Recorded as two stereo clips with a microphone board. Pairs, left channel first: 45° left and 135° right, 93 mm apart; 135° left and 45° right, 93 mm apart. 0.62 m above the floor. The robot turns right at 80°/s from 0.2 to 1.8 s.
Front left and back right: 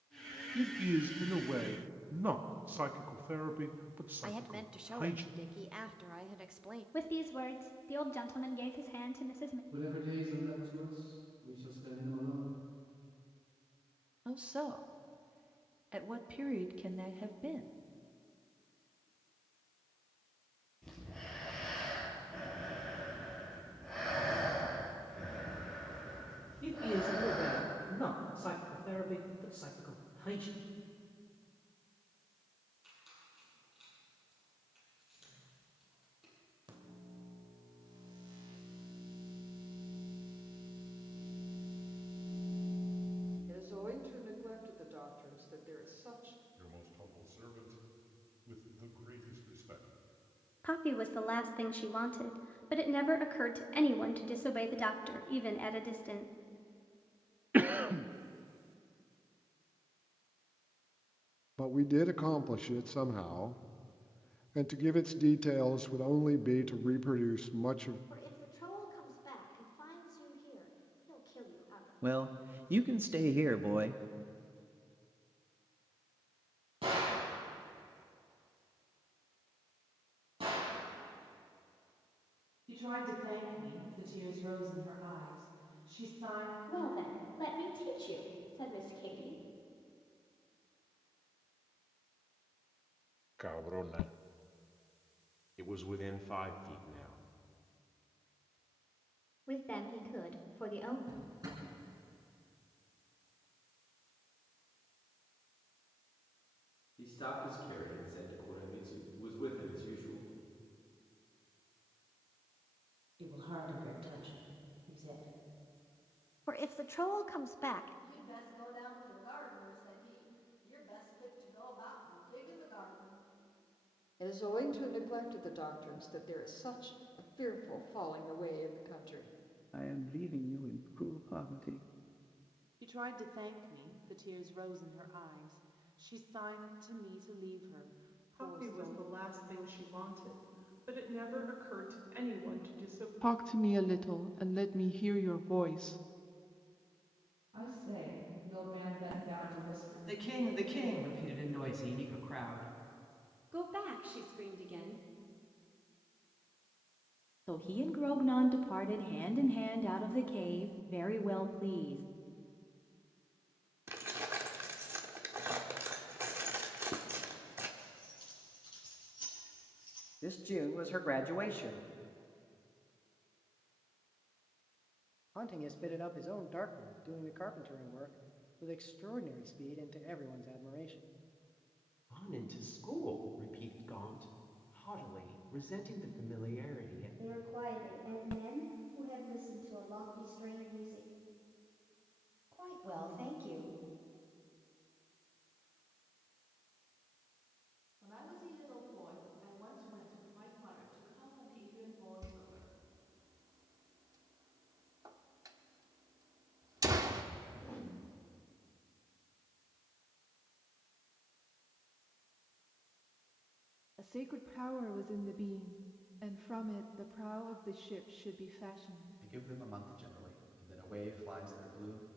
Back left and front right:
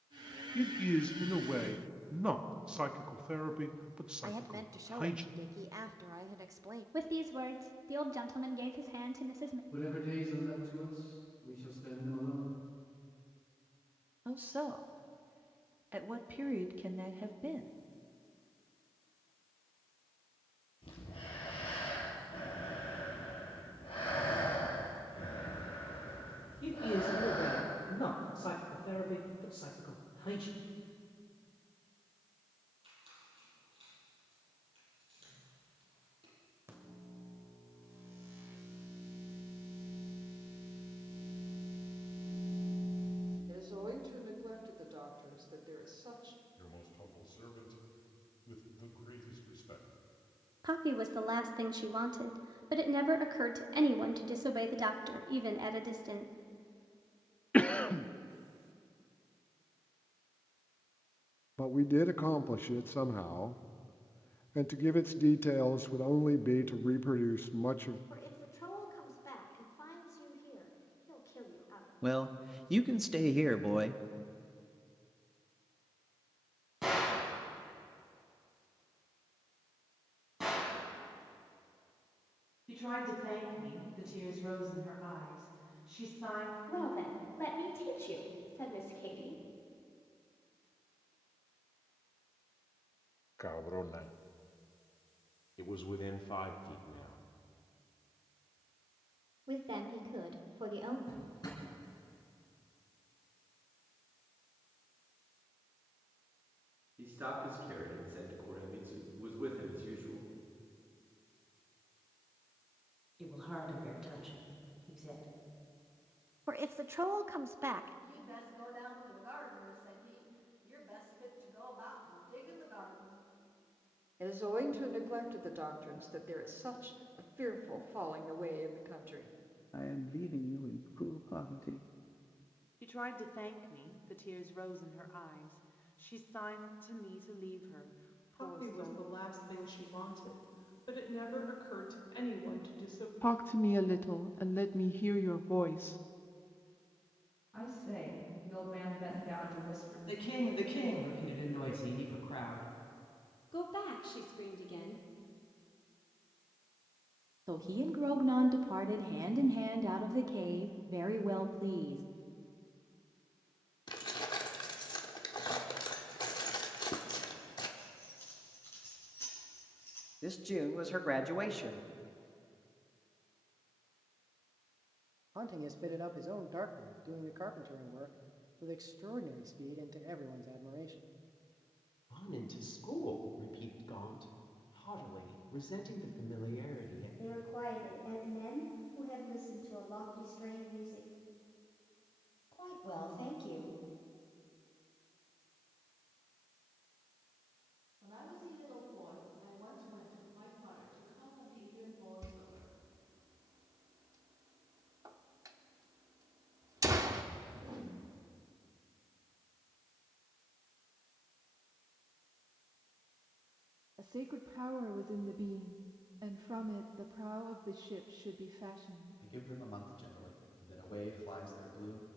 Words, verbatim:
It is, in a way, not psychical therapy, but I had psychical meant to show it to hygiene. Dickie after I had explained. With these words, the old gentleman gave his hand to Missus Whatever takes us afterwards, we shall stand them alone. Oh, so. At what period can that have been? It is, in a way, not psychical therapy, but psychical hygiene. It is owing to neglect of the doctors that there is such. Your most humble servant, with the greatest respect. Coffee was the last thing she wanted, but it never occurred to anyone to disobey the doctor, even at a distance. But we did accomplish it somehow, and to give its details would only be to reproduce much of. For if the troll comes back and finds you here, he'll kill you outright. Well, you can stay here, boy. She tried to thank me. The tears rose in her eyes. She sighed. Well then, let me teach you, said Miss Katy. Cabrona. It was within five feet now. With them he could, for the own. He stopped his carry and said to Koremitsu, who was with him as usual. He will hardly dare touch him, he said. For if the troll comes back. You'd best go down to the gardener, said he. You're best fit to go about and dig in the garden. It is owing to neglect of the doctors that there is such a fearful falling away in the country. I am leaving you in cruel poverty. She tried to thank me. The tears rose in her eyes. She signed to me to leave her. Coffee was the last thing she wanted, but it never occurred to anyone to disobey. Talk to me a little and let me hear your voice. I say, the old man bent down and whispered. The king, the king, repeated a noisy heap of crowd. Go back, she screamed again. So he and Grognon departed hand in hand out of the cave, very well pleased. This June was her graduation. Hunting has fitted up his own darkroom, doing the carpentering work with extraordinary speed and to everyone's admiration. Gone into school, repeated Gaunt, haughtily, resenting the familiarity. They were quieted, and the men, who had listened to a lofty strain of music. Quite well, thank you. When I was a little boy, I once went with my mother to Kalmadi Glenboy River. A sacred power was in the beam, and from it the prow of the ship should be fashioned. I give them a month generally, and then away flies their blue,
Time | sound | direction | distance
0.6 | a man speaking | 155° left | 0.9 m
4.2 | a woman speaking | 60° right | 0.8 m
6.9 | a woman speaking | 10° right | 1.0 m
9.7 | a man speaking | 155° right | 6.5 m
14.2 | a woman speaking | 80° right | 0.9 m
20.8 | breathing | 130° left | 3 m
26.6 | a man speaking | 115° left | 1.6 m
32.8 | a squeak | 50° right | 6 m
36.7 | a microwave | 105° right | 2.5 m
43.5 | a woman speaking | 70° right | 2 m
46.6 | a man speaking | 165° left | 3 m
50.6 | a woman speaking | 25° right | 1.1 m
57.5 | a cough | 170° right | 0.6 m
61.6 | a man speaking | 115° left | 0.5 m
68.1 | a woman speaking | 85° left | 2 m
72.0 | a man speaking | 125° right | 0.6 m
76.8 | a gunshot | 130° right | 4.5 m
82.7 | a woman speaking | 130° right | 5.5 m
86.7 | a woman speaking | 75° left | 5 m
93.4 | a man speaking | 140° left | 0.6 m
95.6 | a man speaking | 130° left | 1.1 m
99.5 | a woman speaking | 25° right | 1.7 m
101.1 | a drawer | straight behind | 4.5 m
107.0 | a man speaking | 20° left | 6.5 m
113.2 | a woman speaking | 130° right | 5.5 m
116.5 | a woman speaking | straight ahead | 0.7 m
118.0 | a woman speaking | 20° left | 5 m
124.2 | a woman speaking | 20° left | 1.5 m
129.7 | a man speaking | 115° left | 0.6 m
132.8 | a woman speaking | 160° right | 1.1 m
138.4 | a woman speaking | 160° left | 2.5 m
143.2 | a woman speaking | 115° left | 0.6 m
147.5 | a woman speaking | 135° right | 7.5 m
150.1 | a woman speaking | 130° left | 4 m
153.5 | a woman speaking | 155° left | 1.3 m
157.5 | a woman speaking | 20° right | 1.2 m
163.9 | keys jangling | 165° left | 1.2 m
167.8 | keys jangling | 70° left | 4.5 m
170.2 | a man speaking | 50° left | 1.1 m
175.3 | a man speaking | 30° right | 0.9 m
182.1 | a woman speaking | 115° left | 1.8 m
187.2 | a woman speaking | 165° right | 2.5 m
192.5 | a woman speaking | 155° left | 3.5 m
198.0 | a woman speaking | 55° right | 7 m
202.2 | a door slam | 90° right | 0.9 m
207.5 | a whoosh | 20° right | 2 m
214.0 | a woman speaking | 50° right | 0.7 m
219.2 | a man speaking | 145° left | 3.5 m